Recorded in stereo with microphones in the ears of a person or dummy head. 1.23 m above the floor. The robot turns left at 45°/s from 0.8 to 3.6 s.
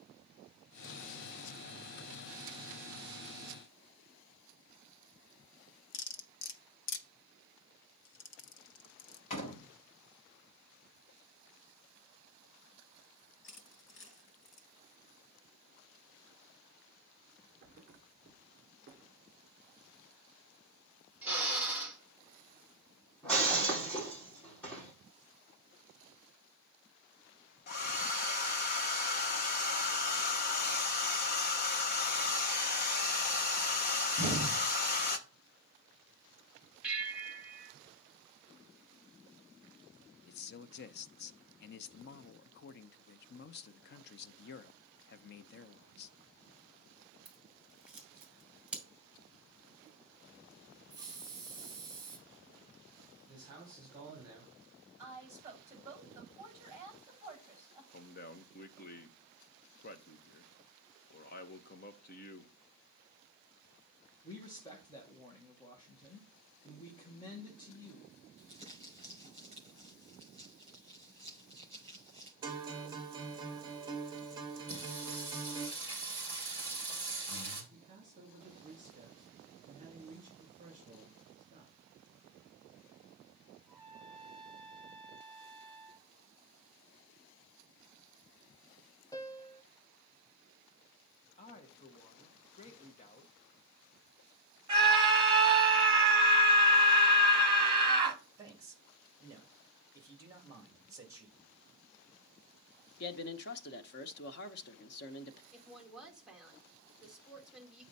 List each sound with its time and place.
5.9 s cutlery clinking: 70° left (ahead or behind), 0.7 m
9.3 s a door slam: 40° left (ahead or behind), 1.3 m
13.4 s crushing: 75° left (ahead or behind), 3 m
17.6 s a thud: 45° right (ahead or behind), 1.3 m
21.2 s a drill: 10° right (ahead or behind), 1.5 m
23.2 s breaking glass: 10° left (ahead or behind), 4 m
27.7 s a hair dryer: 50° left (ahead or behind), 0.8 m
34.2 s an explosion: 30° right (ahead or behind), 4.5 m
36.8 s a bell: 5° right (ahead or behind), 0.8 m
40.3 s a man speaking: 60° left (ahead or behind), 0.5 m
47.2 s scissors: 5° right (ahead or behind), 2.5 m
50.9 s a hiss: 20° right (ahead or behind), 2.5 m
53.3 s a man speaking: 20° right (ahead or behind), 3 m
55.0 s a woman speaking: 10° right (ahead or behind), 7 m
57.9 s a man speaking: 45° left (ahead or behind), 0.8 m
64.2 s a man speaking: 25° left (ahead or behind), 1.3 m
68.4 s crumpling: 25° right (ahead or behind), 6 m
72.4 s a guitar: 20° right (ahead or behind), 1.2 m
74.7 s singing: 30° left (ahead or behind), 3 m
77.7 s a man speaking: 35° right (ahead or behind), 2 m
83.7 s a trumpet: centre (ahead or behind), 4.5 m
89.1 s a piano: 20° left (ahead or behind), 0.7 m
91.4 s a man speaking: 35° left (ahead or behind), 1.2 m
94.7 s a scream: 25° right (ahead or behind), 2.5 m
98.4 s a man speaking: 15° right (ahead or behind), 2.5 m
103.0 s a man speaking: 60° left (ahead or behind), 0.8 m
105.5 s a woman speaking: 5° right (ahead or behind), 1.6 m